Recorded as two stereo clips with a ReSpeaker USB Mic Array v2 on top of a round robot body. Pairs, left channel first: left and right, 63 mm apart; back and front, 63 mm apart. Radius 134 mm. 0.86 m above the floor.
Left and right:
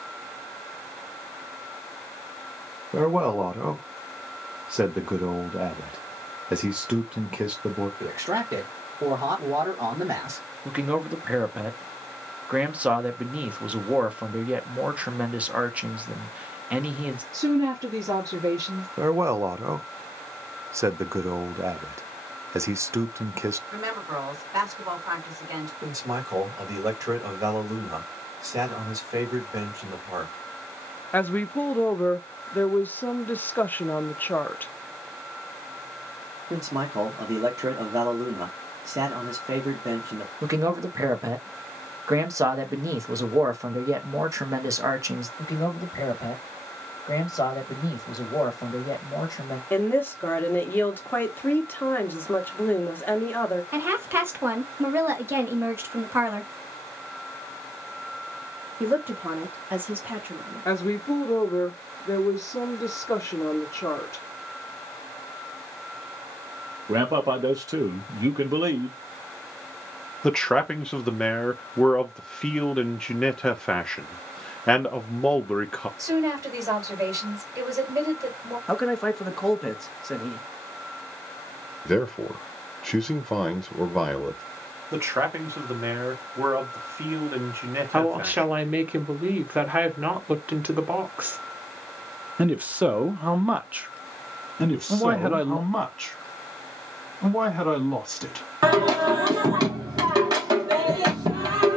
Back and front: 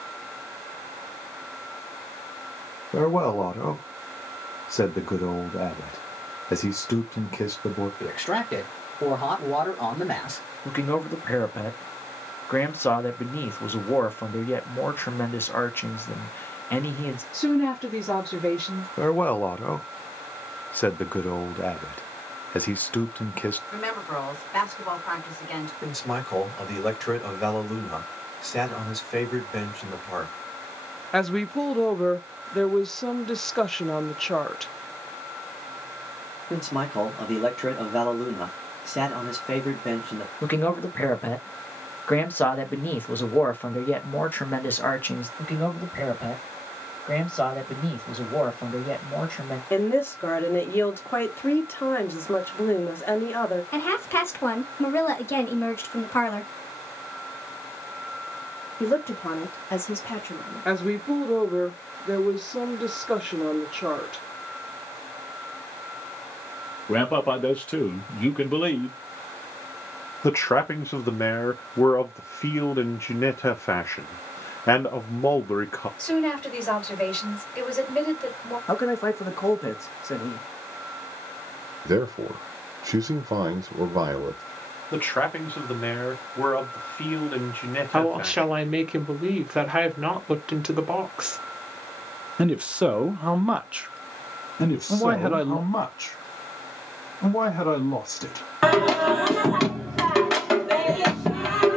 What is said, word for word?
"Farewell, Otto," said the good old abbot, as he stooped and kissed the boy. He extracted, pour hot water on the mass. Looking over the parapet, Graham saw that beneath was a wharf under yet more tremendous archings than any he had. Soon after these observations, "Farewell, Otto," said the good old abbot, as he stooped and kissed. Remember, girls, basketball practice again. Prince Michael of the Electorate of Valleluna sat on his favorite bench in the park. As we pulled over, there was some discussion on the chart. Prince Michael of the Electorate of Valleluna sat on his favorite bench in the... Looking over the parapet, Graham saw that beneath was a wharf under yet more tremendous archings. Looking over the parapet, Graham saw that beneath was a wharf under yet more tremendous... In this garden it yields quite three times as much bloom as any other. At half past one, Marilla again emerged from the parlor. He looked upon it as his patrimony. As we pulled over, there was some discussion on the chart. Grandpapa does too, you can believe. The trappings of the mare were of the Field and Ginetta fashion, and of mulberry color. Soon after these observations, it was admitted that... More How can I fight for the coal pits? Said he. Therefore, choosing vines or violet. The trappings of the mare were of the Field and Ginetta How else shall I make him believe that I have not looked into the box? And if so, how much? And if and so, why had I how lo- much? And why had I lost it?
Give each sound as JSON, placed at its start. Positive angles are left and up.
{"t": 2.9, "sound": "a man speaking", "azimuth_deg": -160, "distance_m": 0.8}
{"t": 8.0, "sound": "a man speaking", "azimuth_deg": -110, "distance_m": 1.4}
{"t": 10.7, "sound": "a man speaking", "azimuth_deg": -145, "distance_m": 0.9}
{"t": 17.3, "sound": "a woman speaking", "azimuth_deg": -105, "distance_m": 1.5}
{"t": 19.0, "sound": "a man speaking", "azimuth_deg": -120, "distance_m": 0.5}
{"t": 23.7, "sound": "a woman speaking", "azimuth_deg": -115, "distance_m": 2.0}
{"t": 25.8, "sound": "a man speaking", "azimuth_deg": -95, "distance_m": 1.8}
{"t": 31.1, "sound": "a woman speaking", "azimuth_deg": 105, "distance_m": 0.6}
{"t": 36.5, "sound": "a man speaking", "azimuth_deg": -100, "distance_m": 1.3}
{"t": 40.4, "sound": "a man speaking", "azimuth_deg": -120, "distance_m": 0.9}
{"t": 45.4, "sound": "a man speaking", "azimuth_deg": 100, "distance_m": 1.1}
{"t": 49.7, "sound": "a woman speaking", "azimuth_deg": 140, "distance_m": 1.0}
{"t": 53.7, "sound": "a woman speaking", "azimuth_deg": -135, "distance_m": 1.3}
{"t": 58.8, "sound": "a woman speaking", "azimuth_deg": -135, "distance_m": 1.1}
{"t": 60.6, "sound": "a woman speaking", "azimuth_deg": 75, "distance_m": 1.2}
{"t": 66.9, "sound": "a man speaking", "azimuth_deg": -110, "distance_m": 0.6}
{"t": 70.2, "sound": "a man speaking", "azimuth_deg": 165, "distance_m": 0.6}
{"t": 76.0, "sound": "a woman speaking", "azimuth_deg": -115, "distance_m": 2.0}
{"t": 78.7, "sound": "a man speaking", "azimuth_deg": 175, "distance_m": 0.8}
{"t": 81.8, "sound": "a man speaking", "azimuth_deg": 0, "distance_m": 0.6}
{"t": 84.9, "sound": "a man speaking", "azimuth_deg": -120, "distance_m": 1.2}
{"t": 87.9, "sound": "a woman speaking", "azimuth_deg": -60, "distance_m": 1.0}
{"t": 92.4, "sound": "a man speaking", "azimuth_deg": -50, "distance_m": 0.5}
{"t": 94.6, "sound": "a man speaking", "azimuth_deg": 170, "distance_m": 1.9}
{"t": 98.6, "sound": "singing", "azimuth_deg": -90, "distance_m": 1.0}